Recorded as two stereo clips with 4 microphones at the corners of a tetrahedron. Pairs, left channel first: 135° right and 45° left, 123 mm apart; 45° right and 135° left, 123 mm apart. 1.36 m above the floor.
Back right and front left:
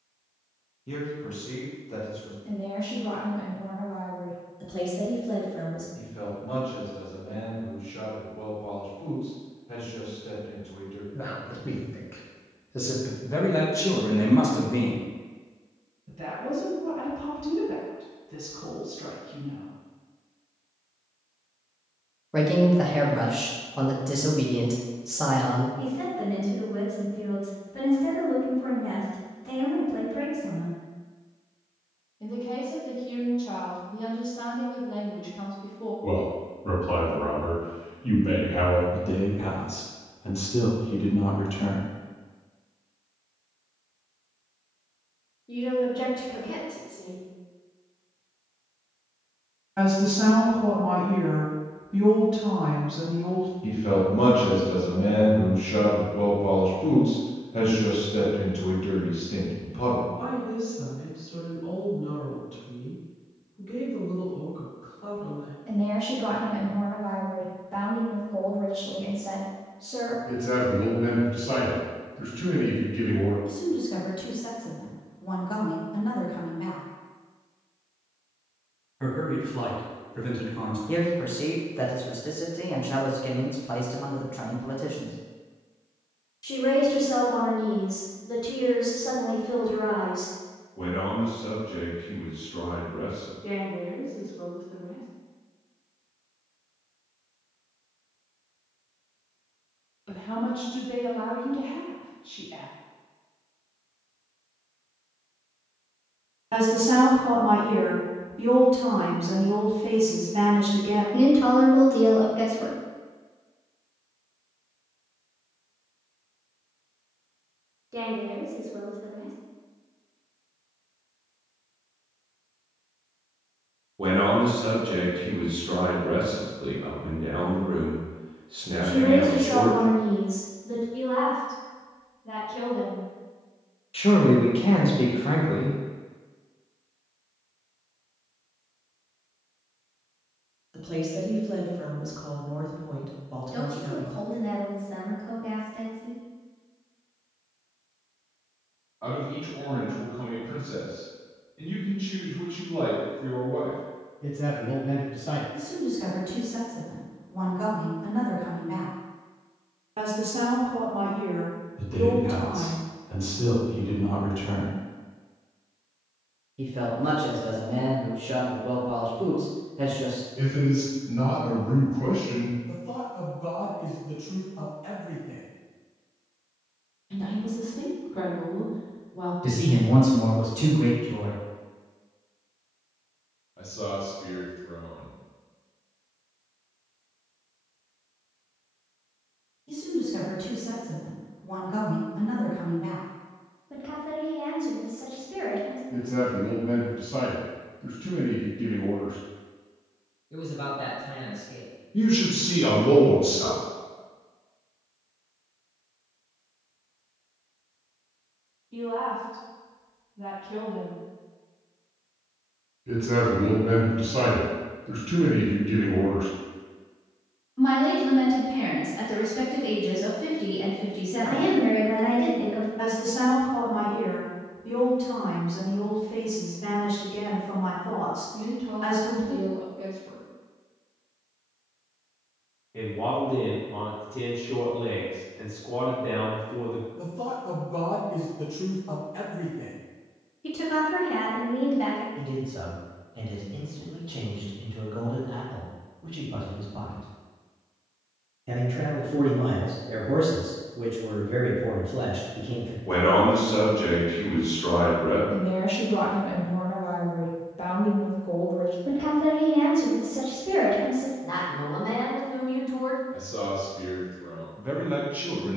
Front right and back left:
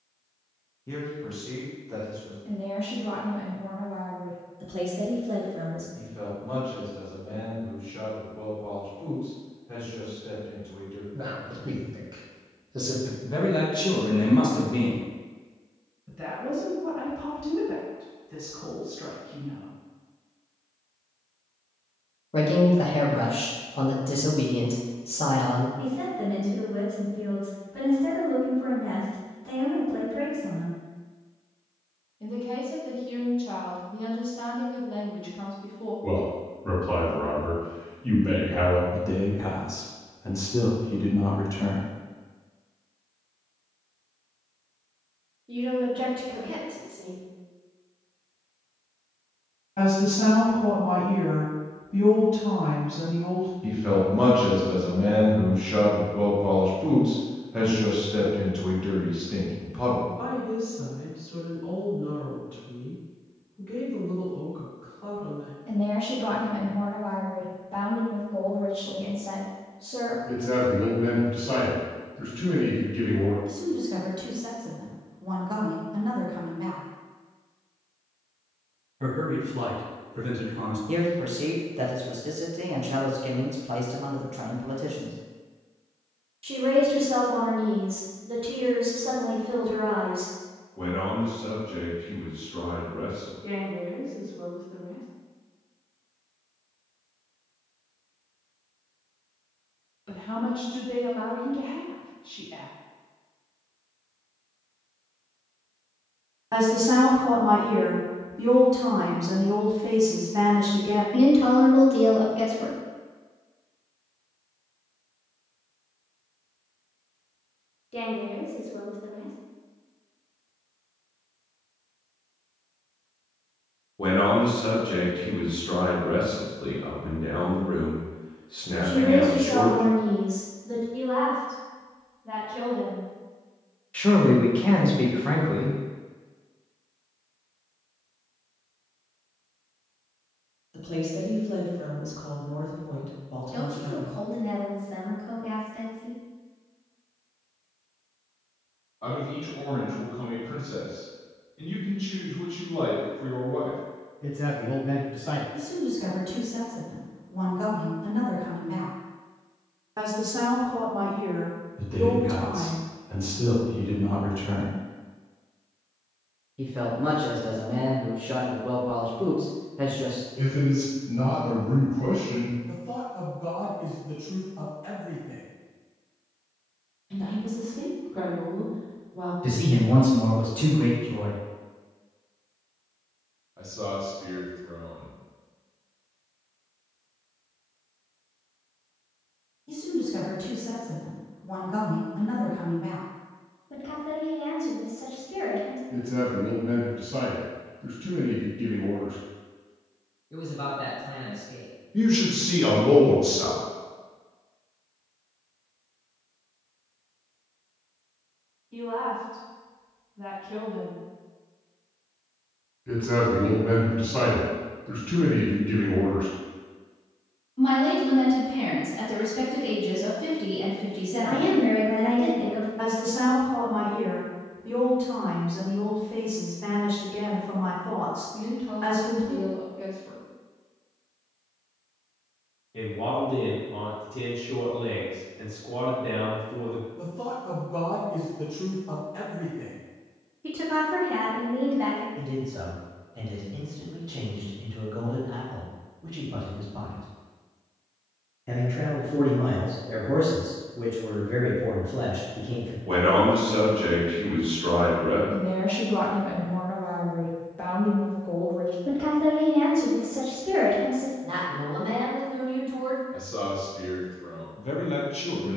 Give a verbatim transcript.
Here he perceived that this was And there she brought him an horn of ivory. The place that he fled from was He felt much as does a man whose shod with well-polished boots has just stepped into a dirty Now let me think. As if very like children they must have been. But that wasn't what I popped in about, this coal strike, you know. Breaking the hairbrush on the disobedient scion. He sent them into the woods and fields, but instead of looking for a nest, they only played pranks on him. In the case of the hearing child, the understanding of language comes before. Well, replied the robber, you may, however. A day passed, and still he did not return. You don't object to coquettes, it seems. As the sound caught my ear, the old times and the old... He felt much as does a man who, shod with well-polished boots, has just stepped into a dirty, stinking puddle. By his side stood an old gnarled tree, who gave the little oak a clout on the... And there she brought him an horn of ivory, bounded with gold richly, and said, Sir, it's as the old men have decided. There's too many of you giving orders. I soon discovered two sets of them, one going, another coming back. Her hurried flight prevented Han's... Here he perceived that his rusticity and shallow skimmings placed him under the trained politicians. She raised herself on her knees. The tears suddenly filled her eyes. When on the subject he would stride wrestle. Gamblers as well as the rest. But how much do they allow you to have? She asked. As the sound caught my ear, the old times and the old faces vanished again. An intolerable deal of guesswork. Gamblers as well as the rest. When on the subject he would stride restlessly up and down the room, snapping out short... She raised herself on her knees. The he laughed. That killed him. Surely we can speak frankly. The place that he fled from was called North Point, Baltimore County. Don't you feel cold in that old summer coat? Asked Betsy. Out of each orange will come a princess, and you can choose which you like for your wife. It's as the old men have decided. I soon discovered two sets of them, one going, another coming back. As the sound caught my ear, a day the old passed, time... and still he did not return. He felt much as does a man who, shod with well-polished boots, has just... If it is not a rude question... The thought of God is the truth of everything. And I was asleep, Raoul, while... To see him once more was too great joy. I saw a spear thrown. He soon discovered two sets of them, one going, another coming back. But Catherine answered with such spirit and... It's as the old men have decided. There's too many of you giving orders. It was about that plan of escape. You should see a lord, sir. He laughed. That killed him. It's as the old men have decided. There's too many of you giving orders. My late lamented parents, at the respective ages of fifty and fifty-seven. I am very glad I did think of... As the sound caught my ear, the old times and the old faces vanished again from my thoughts. An intolerable deal of guesswork. And waddled in on its ten short legs, and squatted down before the... The thought of God is the truth of everything. He took off her hat and leaned back and... He did so, and it instantly changed into a golden apple, which he put in his pocket. Having traveled forty miles, their horses, which were very poor in flesh, became... When on the subject he would stride re... And there she brought him an horn of ivory, bounded with gold rich... But Catherine answered with such spirit and said, Not know a man with whom you toured? I saw a spear thrown. Very like children.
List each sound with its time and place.
0.9 s a man speaking: 110° right, 0.7 m; by 2.3 s 170° right, 1.0 m
2.4 s a woman speaking: 80° right, 1.2 m
4.6 s a woman speaking: 170° left, 1.0 m
6.0 s a man speaking: 110° right, 1.1 m
11.1 s a man speaking: 165° left, 0.6 m
13.2 s a man speaking: 75° right, 0.5 m
16.1 s a woman speaking: 65° left, 0.9 m
22.3 s a man speaking: 40° right, 0.6 m
25.8 s a woman speaking: 120° right, 1.4 m
32.2 s a woman speaking: 85° right, 0.8 m
36.0 s a man speaking: 125° right, 1.0 m
38.9 s a man speaking: 105° right, 0.6 m
45.5 s a woman speaking: 175° left, 0.8 m
49.8 s a woman speaking: 35° right, 1.3 m
53.6 s a man speaking: 140° right, 0.8 m
60.1 s a woman speaking: 120° right, 1.4 m
65.7 s a woman speaking: 45° right, 0.6 m
70.2 s a man speaking: 105° right, 1.3 m
73.5 s a woman speaking: 175° right, 0.5 m
79.0 s a man speaking: 145° left, 0.8 m
80.9 s a man speaking: 155° left, 0.5 m
86.4 s a woman speaking: 170° left, 0.7 m
90.8 s a man speaking: 110° right, 0.8 m
93.4 s a woman speaking: 95° right, 1.2 m
100.1 s a woman speaking: 90° right, 0.8 m
106.5 s a woman speaking: 75° left, 0.8 m
111.1 s a woman speaking: 70° right, 0.5 m
117.9 s a woman speaking: 20° right, 0.6 m
124.0 s a man speaking: straight ahead, 0.6 m
128.8 s a woman speaking: 105° right, 1.4 m
130.9 s a woman speaking: 150° right, 1.0 m
133.9 s a man speaking: 120° right, 0.5 m
140.7 s a woman speaking: 40° right, 0.8 m
143.5 s a woman speaking: 50° right, 1.1 m
149.0 s a man speaking: 55° right, 0.9 m
154.2 s a man speaking: 115° right, 1.5 m
155.5 s a woman speaking: 25° right, 1.2 m
160.0 s a woman speaking: 80° left, 0.5 m
161.8 s a man speaking: 115° right, 1.3 m
166.6 s a man speaking: 60° left, 0.7 m
170.4 s a man speaking: 35° right, 1.1 m
172.7 s a man speaking: 110° right, 1.4 m
177.1 s a woman speaking: 125° right, 1.2 m
179.4 s a man speaking: 120° right, 1.2 m
183.6 s a man speaking: 160° right, 0.7 m
189.7 s a woman speaking: 115° right, 1.4 m
193.7 s a woman speaking: 35° right, 0.8 m
195.9 s a man speaking: 170° left, 1.2 m
200.3 s a man speaking: 110° right, 1.4 m
201.9 s a man speaking: 130° right, 0.6 m
208.7 s a woman speaking: 70° left, 0.9 m
212.9 s a man speaking: 30° left, 0.8 m
217.6 s a woman speaking: 75° right, 1.2 m
221.2 s a woman speaking: 55° right, 0.9 m
222.8 s a woman speaking: 115° right, 1.2 m
228.3 s a woman speaking: 45° left, 0.5 m
232.7 s a man speaking: 70° right, 0.6 m
237.0 s a man speaking: 80° right, 0.6 m
240.4 s a woman speaking: 150° right, 0.7 m
242.2 s a man speaking: 85° left, 0.7 m
248.5 s a man speaking: 25° left, 0.5 m
252.9 s a man speaking: 165° left, 0.8 m
255.3 s a woman speaking: 120° right, 0.6 m
258.9 s a woman speaking: 75° left, 0.7 m
261.2 s a woman speaking: 170° left, 0.7 m
263.1 s a man speaking: 130° right, 1.1 m
264.6 s a man speaking: 30° right, 0.5 m